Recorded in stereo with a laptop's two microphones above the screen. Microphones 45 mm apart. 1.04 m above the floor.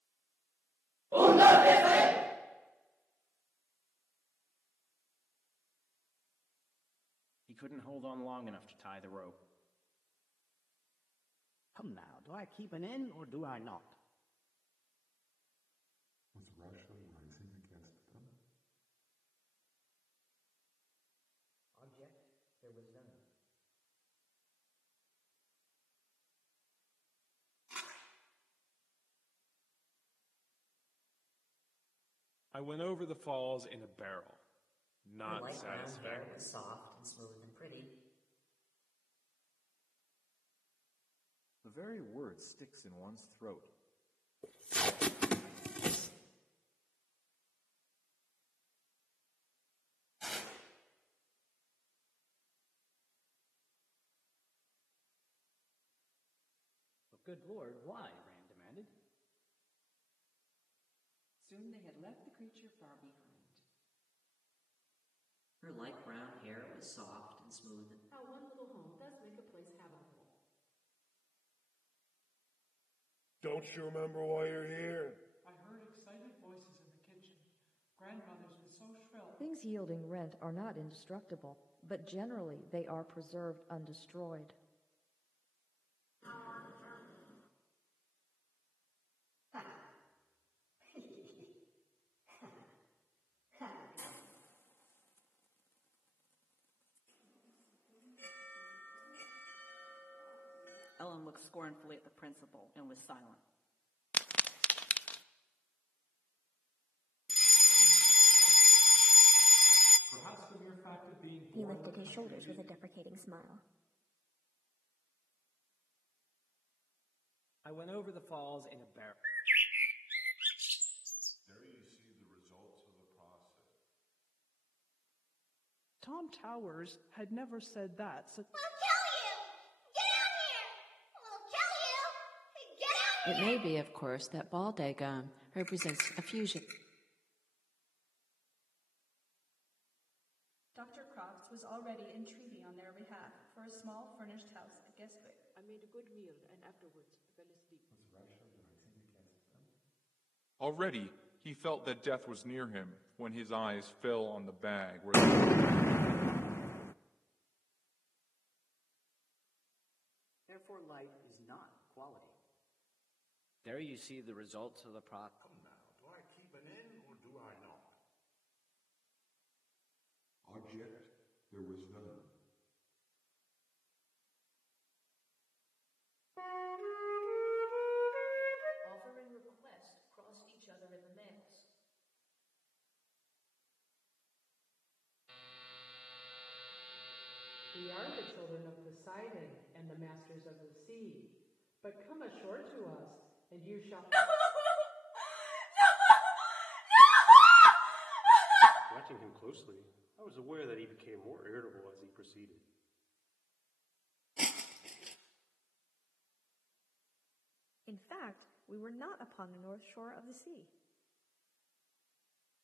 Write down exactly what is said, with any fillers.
Un, dos, tres, tres. He couldn't hold on long enough to tie the rope. Come now, do I keep an in or do I not? Was Russia racing against them? Object, there was none. I went over the falls in a barrel. Not the light satisfactory. Brown hair was soft and smooth and pretty. The very word sticks in one's throat. But good Lord, why? Rand demanded. Soon they had left the creature far behind. Her light brown hair was soft and smooth. How one little home does make a place habitable. Don't you remember why you're here? I heard excited voices in the kitchen. Grandmother's was so shrill. Things yielding rent are not indestructible, but generally they are preserved undestroyed. Ellen looked scornfully at the principal and was silent. Perhaps the mere fact of being He lifted his shoulders with a deprecating smile. I went over the falls in a barrel. There you see the results of the process. Tom Towers had never said that. So it may be, of course, that Baldagon represents a fusion. Doctor Crofts was already entreating on their behalf for a small furnished house at Guestwick. I made a good meal and afterwards fell asleep. Was Russia rising against them? Already, he felt that death was near him when his eyes fell on the bag where Therefore, light is not quality. There you see the results of the process. Come now, do I keep an in or do I not? Object, there was none. Offer and request crossed each other in the mix. We are the children of Poseidon and the masters of the sea. But come ashore to us, and you shall... No! No! No! Watching him closely, I was aware that he became more irritable as he proceeded. In fact, we were not upon the north shore of the sea.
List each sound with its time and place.
1.1 s a shout: 60° right (ahead or behind), 0.7 m; by 2.4 s 25° right (ahead or behind), 1.1 m
7.5 s a man speaking: 5° right (ahead or behind), 1.6 m
11.8 s a man speaking: 50° left (ahead or behind), 0.6 m
16.3 s a man speaking: 75° right (ahead or behind), 3.5 m
21.7 s a man speaking: 25° left (ahead or behind), 4 m
27.7 s crumpling: 25° right (ahead or behind), 8.5 m
32.5 s a man speaking: 15° left (ahead or behind), 0.6 m
35.3 s a man speaking: 65° left (ahead or behind), 4 m
41.6 s a man speaking: 80° left, 1.0 m
44.4 s tape being pulled: 25° left (ahead or behind), 1.2 m
50.2 s tearing paper: 5° right (ahead or behind), 5.5 m
57.1 s a man speaking: 30° left (ahead or behind), 1.2 m
61.4 s a woman speaking: 5° right (ahead or behind), 2 m
65.6 s a man speaking: centre (ahead or behind), 9.5 m
68.1 s a woman speaking: 45° left (ahead or behind), 4 m
73.4 s a man speaking: 45° left (ahead or behind), 0.8 m
75.4 s a woman speaking: 25° left (ahead or behind), 5.5 m
79.4 s a woman speaking: 20° left (ahead or behind), 0.8 m
86.2 s a sliding door: 45° left (ahead or behind), 2.0 m
89.5 s laughter: 35° right (ahead or behind), 7 m
94.0 s a hiss: 55° left (ahead or behind), 0.9 m
97.1 s a chime: 50° left (ahead or behind), 4.5 m
101.0 s a woman speaking: 40° left (ahead or behind), 1.1 m
104.1 s a pop: 35° left (ahead or behind), 0.7 m
107.3 s a fire alarm: 5° right (ahead or behind), 1.5 m
110.1 s a man speaking: 80° left, 8 m
111.5 s a woman speaking: 75° right (ahead or behind), 1.0 m
117.7 s a man speaking: 55° left (ahead or behind), 0.8 m
119.2 s a bird: 45° right (ahead or behind), 0.7 m
121.5 s a man speaking: 15° right (ahead or behind), 7.5 m
126.0 s a woman speaking: 25° left (ahead or behind), 0.6 m
128.5 s a shout: 20° left (ahead or behind), 6.5 m
133.3 s a woman speaking: 5° left (ahead or behind), 0.6 m
135.6 s a rattle: 60° left (ahead or behind), 1.7 m
140.8 s a woman speaking: 35° right (ahead or behind), 6 m
145.6 s a woman speaking: 25° right (ahead or behind), 2.5 m
147.9 s a man speaking: 55° left (ahead or behind), 5.5 m
150.6 s a man speaking: 15° left (ahead or behind), 0.9 m
155.1 s an explosion: 60° left (ahead or behind), 0.5 m
160.5 s a man speaking: 80° left, 2.5 m
163.7 s a man speaking: 15° right (ahead or behind), 0.7 m
165.4 s a man speaking: 80° left, 3.5 m
170.4 s a man speaking: 15° left (ahead or behind), 7 m
176.4 s a flute: 35° left (ahead or behind), 4 m
178.8 s a woman speaking: 35° left (ahead or behind), 5 m
185.3 s a buzzer: 15° right (ahead or behind), 1.7 m
187.7 s a woman speaking: 25° left (ahead or behind), 4 m
194.1 s a scream: 30° left (ahead or behind), 1.4 m
198.9 s a man speaking: 30° right (ahead or behind), 2.5 m
204.4 s breaking glass: 20° right (ahead or behind), 1.6 m
207.9 s a woman speaking: 55° left (ahead or behind), 0.8 m